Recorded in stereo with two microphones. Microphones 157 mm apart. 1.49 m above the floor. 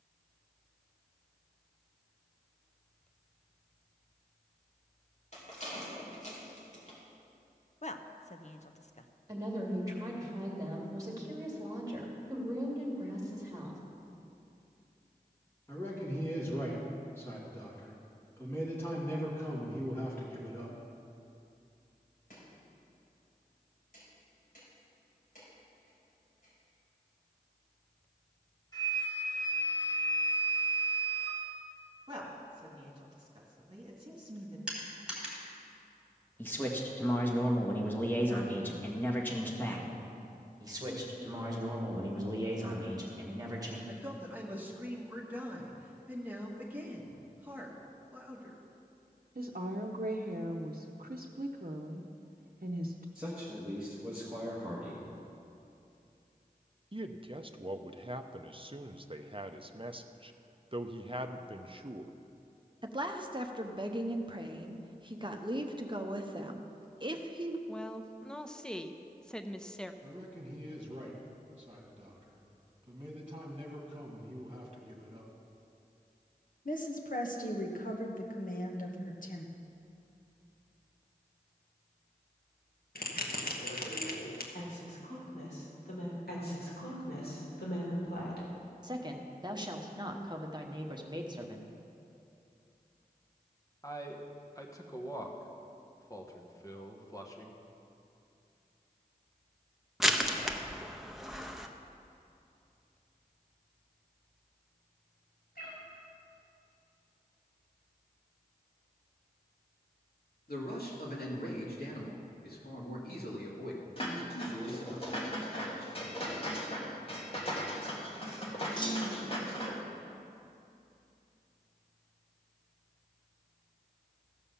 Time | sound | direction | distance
5.3 | a rattle | 45° left (ahead or behind) | 2.5 m
7.8 | a woman speaking | 45° left (ahead or behind) | 0.7 m
9.3 | a woman speaking | 20° right (ahead or behind) | 2.5 m
15.7 | a man speaking | 15° left (ahead or behind) | 2.5 m
22.3 | chopping | 60° left (ahead or behind) | 5 m
28.7 | a flute | 25° left (ahead or behind) | 4.5 m
32.1 | a woman speaking | 30° right (ahead or behind) | 2.5 m
34.7 | crushing | 5° right (ahead or behind) | 4 m
36.4 | a man speaking | 10° left (ahead or behind) | 1.6 m
40.6 | a man speaking | 25° right (ahead or behind) | 2.0 m
43.9 | a man speaking | 10° right (ahead or behind) | 1.6 m
49.4 | a woman speaking | 65° right (ahead or behind) | 0.7 m
53.1 | a man speaking | 5° right (ahead or behind) | 1.7 m
56.9 | a man speaking | 35° right (ahead or behind) | 0.6 m
62.8 | a woman speaking | 30° right (ahead or behind) | 0.8 m
67.7 | a woman speaking | 5° left (ahead or behind) | 0.6 m
70.0 | a man speaking | 35° right (ahead or behind) | 2.0 m
76.7 | a woman speaking | 55° left (ahead or behind) | 1.3 m
83.0 | a bell | 70° left (ahead or behind) | 1.1 m
84.5 | a woman speaking | 55° left (ahead or behind) | 4 m
86.3 | a woman speaking | 85° left | 2.5 m
88.8 | a woman speaking | 30° right (ahead or behind) | 1.1 m
93.8 | a man speaking | 20° left (ahead or behind) | 1.2 m
100.0 | crushing | centre (ahead or behind) | 0.7 m
105.5 | a cat meowing | 80° left | 4 m
110.5 | a man speaking | 75° left (ahead or behind) | 2 m
114.0 | dishes clattering | 35° left (ahead or behind) | 1.5 m
118.8 | a clunk | 30° left (ahead or behind) | 1.2 m